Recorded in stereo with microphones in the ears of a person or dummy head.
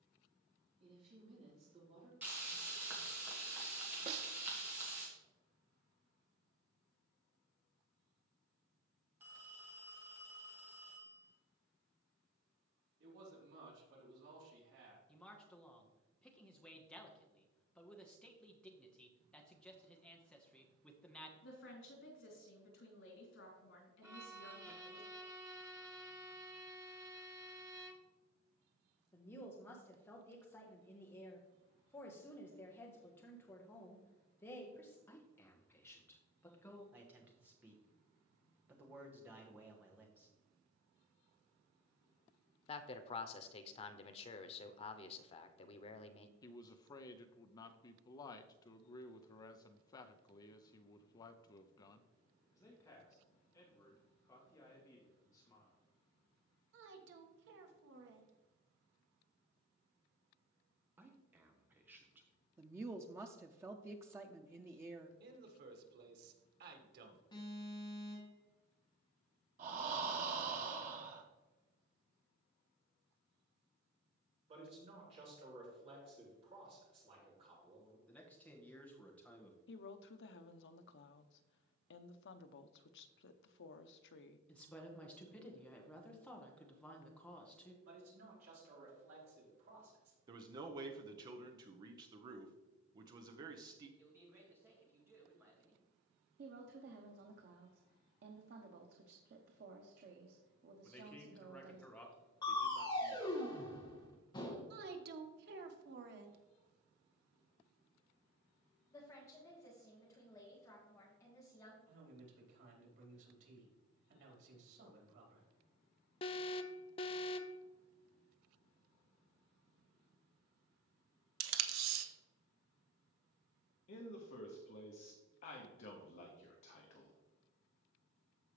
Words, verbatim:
It wasn't much, but it was all she had. He marched along, picking his way delicately, but with a stately dignity that suggested his ancestry with the mad... The friendship existing between Lady Throckmorton and this young man was... The mules must have felt the excitement in the air, for as soon as their heads were turned toward home, they... Pers- I am patient, but go... I attempted to speak, but the words died away on my lips. The fact that a process takes time to mature is so obvious a fact that we rarely make... He was afraid it would not be polite to agree with her as emphatically as he would have liked to have done. As they passed, Edward caught the eye of Edith and smiled. I don't care for it. I am patient. The mules must have felt the excitement in the air. In the first place, I don't. But it's not just a reflexive process like a couple of... The next ten years were a time of... He rode through the heavens on the clouds, and the thunderbolts which split the forest tree. In spite of my stupidity, I rather thought I could divine the cause, too. But it's not just a reflexive process. There was no way for the children to reach the roof, which was a very steep... It would be a great mistake if you do, in my opinion. He rode through the heavens on the clouds, and the thunderbolts which split the forest trees. With the when they came to reckon her up, they did not see I don't care for it. The friendship existing between Lady Throckmorton and this young... I only meant to be kind and bring you some tea, and now it seems so improper. In the first place, I don't like your title.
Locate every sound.
0.8 s a woman speaking: 45° right (ahead or behind), 3.5 m
2.2 s frying: 10° right (ahead or behind), 2.5 m
4.1 s a snare drum: 40° right (ahead or behind), 0.6 m
9.2 s a phone ringing: 15° right (ahead or behind), 1.7 m
13.0 s a man speaking: 75° right (ahead or behind), 3.5 m
15.1 s a man speaking: 5° left (ahead or behind), 1.2 m
21.4 s a woman speaking: 85° left, 3 m
24.0 s a violin: 15° right (ahead or behind), 0.7 m
29.1 s a woman speaking: 15° left (ahead or behind), 0.7 m
35.1 s a man speaking: 15° left (ahead or behind), 1.6 m
36.9 s a man speaking: 10° right (ahead or behind), 1.0 m
42.7 s a man speaking: 40° left (ahead or behind), 0.8 m
46.4 s a man speaking: 25° left (ahead or behind), 0.6 m
52.5 s a man speaking: 20° left (ahead or behind), 3 m
56.7 s a woman speaking: 80° right, 1.5 m
61.0 s a man speaking: 10° right (ahead or behind), 0.9 m
62.6 s a woman speaking: 15° right (ahead or behind), 0.5 m
65.2 s a man speaking: 60° right (ahead or behind), 1.6 m
67.3 s an alarm: 25° left (ahead or behind), 2.5 m
69.6 s breathing: 50° right (ahead or behind), 1.1 m
74.5 s a man speaking: 35° right (ahead or behind), 3.5 m
78.1 s a man speaking: 10° left (ahead or behind), 1.7 m
79.7 s a woman speaking: 80° left, 0.8 m
84.5 s a woman speaking: 10° left (ahead or behind), 1.3 m
87.8 s a man speaking: 55° right (ahead or behind), 4.5 m
90.3 s a man speaking: 25° right (ahead or behind), 0.9 m
94.0 s a man speaking: 15° right (ahead or behind), 3 m
96.4 s a woman speaking: 65° right (ahead or behind), 1.0 m
100.8 s a man speaking: 10° left (ahead or behind), 1.6 m
102.4 s crushing: 25° left (ahead or behind), 1.7 m
104.7 s a woman speaking: 70° right (ahead or behind), 1.4 m
108.9 s a woman speaking: 20° left (ahead or behind), 3 m
111.9 s a man speaking: 75° right (ahead or behind), 4 m
116.2 s an alarm: 30° left (ahead or behind), 0.5 m
121.4 s tape being pulled: 85° right, 0.9 m
123.9 s a man speaking: 45° left (ahead or behind), 1.3 m